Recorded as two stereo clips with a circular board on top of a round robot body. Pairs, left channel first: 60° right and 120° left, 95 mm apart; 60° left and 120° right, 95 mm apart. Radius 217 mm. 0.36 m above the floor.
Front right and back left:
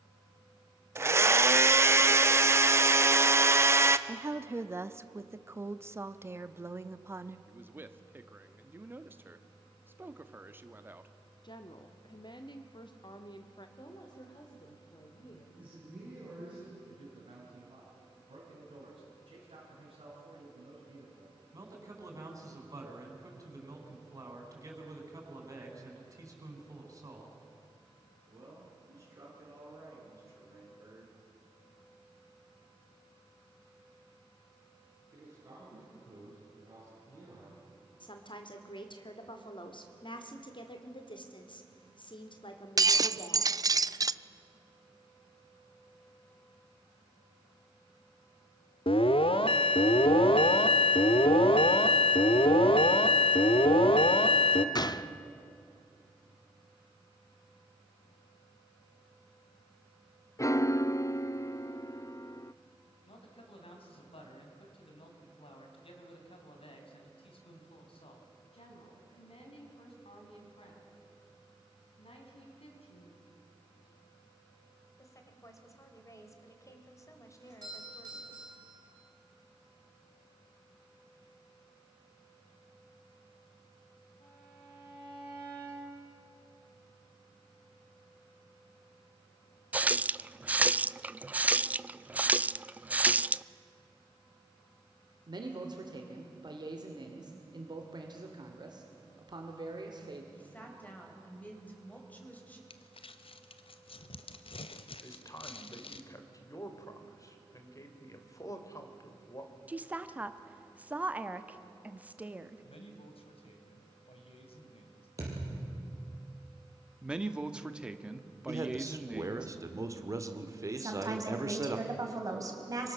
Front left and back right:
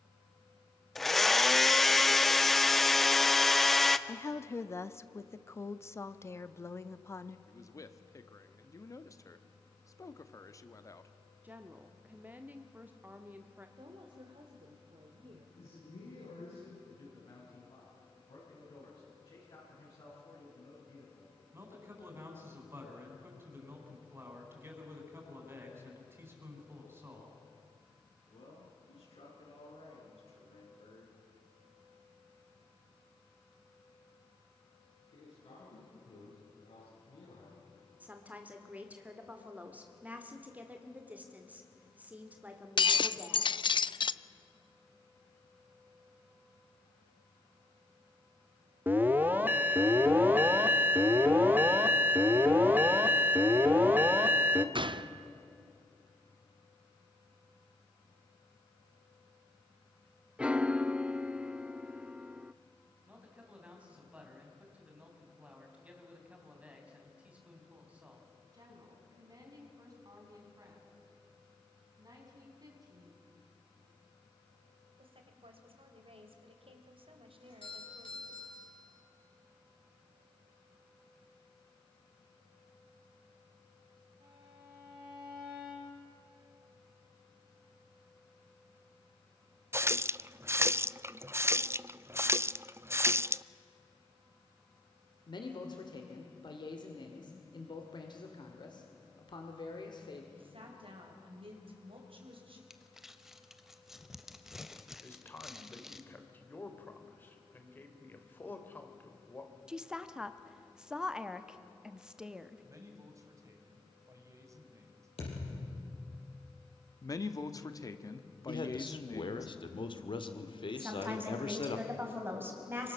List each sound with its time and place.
0.9 s a blender: 145° left, 1.0 m
4.1 s a woman speaking: 85° left, 1.1 m
7.5 s a man speaking: 70° left, 1.3 m
11.4 s a woman speaking: 55° right, 1.3 m
13.8 s a woman speaking: 95° right, 2.5 m
15.6 s a man speaking: 45° left, 7.5 m
16.9 s a man speaking: 90° left, 5 m
21.5 s a man speaking: 175° left, 4.5 m
28.3 s a man speaking: 60° left, 7.5 m
35.1 s a man speaking: 65° left, 9 m
38.0 s a woman speaking: 50° right, 1.9 m
42.8 s breaking glass: 75° left, 0.6 m
48.9 s an alarm: 50° right, 1.1 m
54.8 s a gunshot: 100° right, 0.7 m
60.4 s a piano: 50° right, 0.6 m
63.1 s a man speaking: 45° right, 4 m
68.5 s a woman speaking: 70° right, 5 m
75.0 s a woman speaking: 115° right, 2.5 m
77.4 s a doorbell: 75° left, 5 m
84.2 s a violin: 85° right, 5.5 m
89.7 s a running tap: 170° right, 0.5 m
95.3 s a man speaking: 90° left, 2.5 m
100.3 s a woman speaking: 135° right, 3.5 m
102.7 s crumpling: 35° right, 0.6 m
105.0 s a man speaking: 10° right, 2.5 m
109.7 s a woman speaking: 170° left, 1.4 m
112.6 s a man speaking: 65° right, 3 m
115.2 s a thud: 65° left, 6 m
117.0 s a man speaking: 45° left, 1.4 m
118.5 s a man speaking: 70° left, 2.0 m
120.8 s a woman speaking: 175° left, 3 m